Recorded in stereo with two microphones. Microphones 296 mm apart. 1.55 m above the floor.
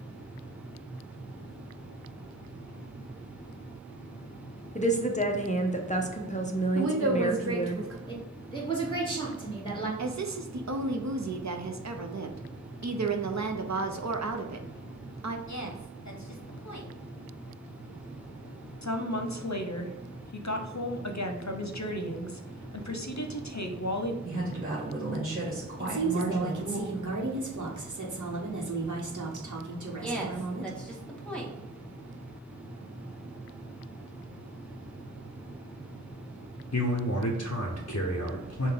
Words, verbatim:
It is the dead hand that thus compels millions of American youth. It, it was a great shock to me that, like, as this is the only Woozy that has ever lived, either in the land of Oz or out of it, I... Yes, that's just the point. Some months later, he got home again from his journeyings and proceeded to take Wally... He hunted about a little and showed us a quiet margin. It seems as though I can see him guarding his flocks, said Solomon as Levi stopped talking to rest yes, for a moment. That's just the point. He only wanted time to carry out a plan.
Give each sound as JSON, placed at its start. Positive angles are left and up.
{"t": 4.8, "sound": "a woman speaking", "side_deg": 25, "distance_m": 0.6}
{"t": 6.8, "sound": "a woman speaking", "side_deg": -50, "distance_m": 0.7}
{"t": 8.1, "sound": "a woman speaking", "side_deg": 15, "distance_m": 1.5}
{"t": 10.0, "sound": "a woman speaking", "side_deg": -65, "distance_m": 0.6}
{"t": 15.5, "sound": "a woman speaking", "side_deg": 65, "distance_m": 0.8}
{"t": 18.8, "sound": "a woman speaking", "side_deg": 65, "distance_m": 0.6}
{"t": 24.2, "sound": "a woman speaking", "side_deg": -30, "distance_m": 1.1}
{"t": 25.8, "sound": "a woman speaking", "side_deg": -85, "distance_m": 0.9}
{"t": 30.0, "sound": "a woman speaking", "side_deg": 5, "distance_m": 1.2}
{"t": 36.7, "sound": "a man speaking", "side_deg": 55, "distance_m": 0.6}